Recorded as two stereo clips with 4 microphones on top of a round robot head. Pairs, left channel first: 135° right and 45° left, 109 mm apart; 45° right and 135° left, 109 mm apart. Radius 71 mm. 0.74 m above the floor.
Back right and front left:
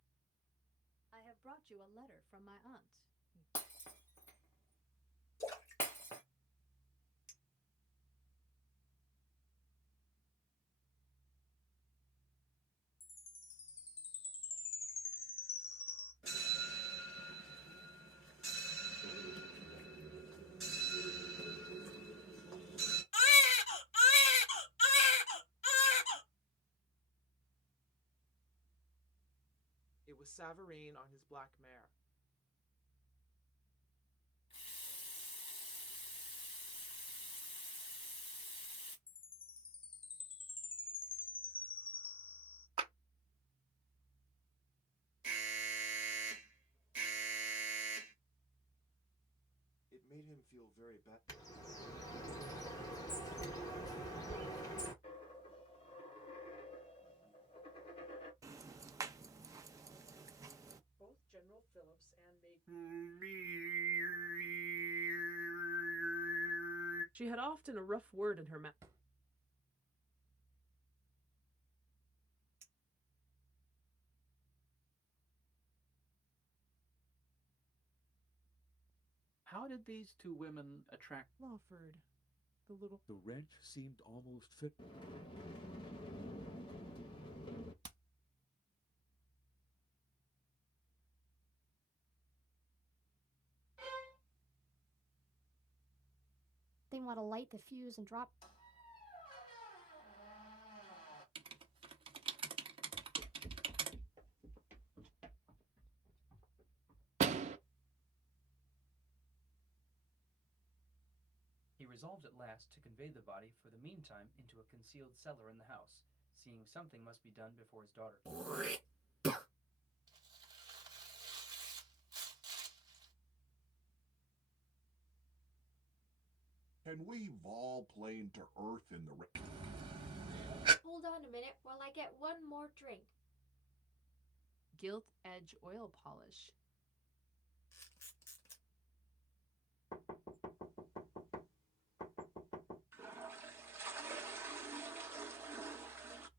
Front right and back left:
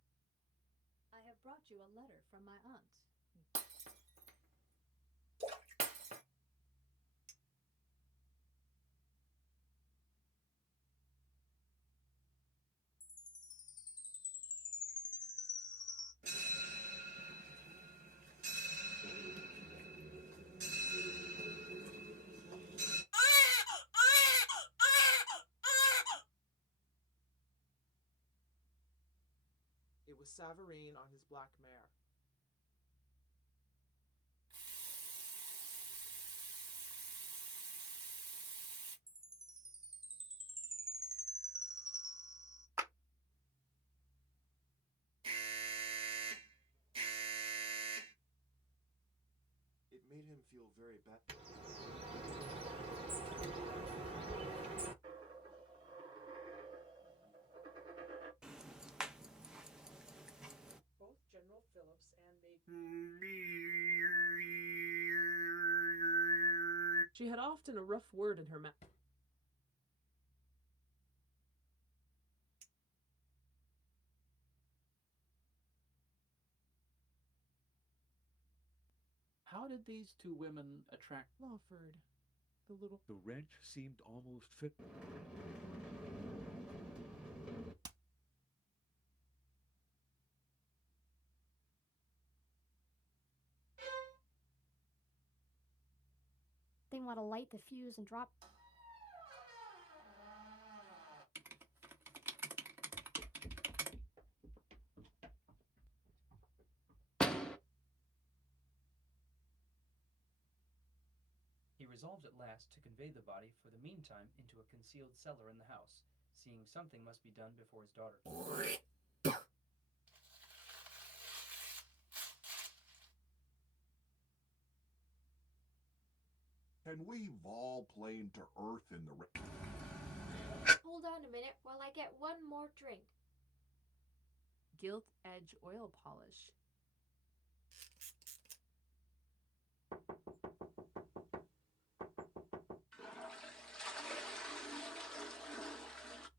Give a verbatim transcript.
I have brought you a letter from my aunt. It was Savareen on his black mare. It made him feel very bad. General Phillips and Major. She had often a rough word in her mouth. How did these two women attract Lawford? The little... The wrench seemed almost fit. They want to light the fuse and drop. He resolved at last to convey the body for the meantime into a concealed cellar in the house, seeing something must be done before his daughter. Can we vol-plane to Earth in the... Hold on a minute while I get one more drink. Gilt edge oil polish.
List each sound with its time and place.
1.1 s a woman speaking: 130° left, 1.6 m; by 3.5 s 170° left, 0.8 m
3.5 s breaking glass: 155° left, 1.3 m
5.4 s a splash: 165° left, 2 m
7.3 s a clink: 130° left, 1.6 m
13.0 s a chime: 100° right, 0.7 m
16.2 s a bell: 135° left, 1.7 m
23.1 s a baby crying: 105° right, 0.8 m
30.1 s a woman speaking: 60° right, 0.9 m
34.5 s a running tap: 175° right, 1.7 m
39.1 s a chime: 145° right, 0.5 m
42.8 s a clap: 70° left, 1.0 m
45.2 s an alarm: 125° left, 1.5 m
49.9 s a man speaking: 170° left, 1.4 m
51.3 s a bird: 170° left, 1.8 m
55.0 s a dropped coin: 175° right, 1.2 m
58.4 s ticking: 55° left, 0.7 m
61.0 s a woman speaking: 145° left, 2 m
62.7 s singing: 125° left, 1.2 m
67.2 s a woman speaking: 120° left, 0.8 m
68.8 s a drawer: 20° right, 0.7 m
72.6 s a clink: 110° left, 0.9 m
79.5 s a man speaking: 150° left, 1.3 m
81.4 s a woman speaking: 105° left, 0.6 m
83.1 s a man speaking: 120° right, 0.5 m
84.8 s a sliding door: 145° right, 1.1 m
87.8 s hammering: 90° left, 1.3 m
93.8 s a violin: 125° left, 1.0 m
96.9 s a woman speaking: 5° left, 0.7 m
98.4 s a squeak: straight behind, 1.2 m
101.3 s writing: 65° left, 0.9 m
102.9 s running footsteps: 10° left, 0.9 m; by 107.1 s 140° left, 1.9 m
107.2 s a door slam: 35° left, 0.6 m
111.8 s a man speaking: 120° left, 1.5 m
118.2 s throat clearing: 135° left, 2 m
120.1 s tearing paper: 65° left, 1.2 m
126.8 s a man speaking: 20° left, 0.9 m
129.3 s breathing: 30° left, 1.3 m
130.8 s a woman speaking: 175° right, 2 m
134.7 s a woman speaking: 115° left, 0.7 m
137.7 s a camera shutter: 160° left, 0.7 m
139.9 s knocking: 170° left, 1.8 m
142.9 s a toilet flushing: 25° left, 0.8 m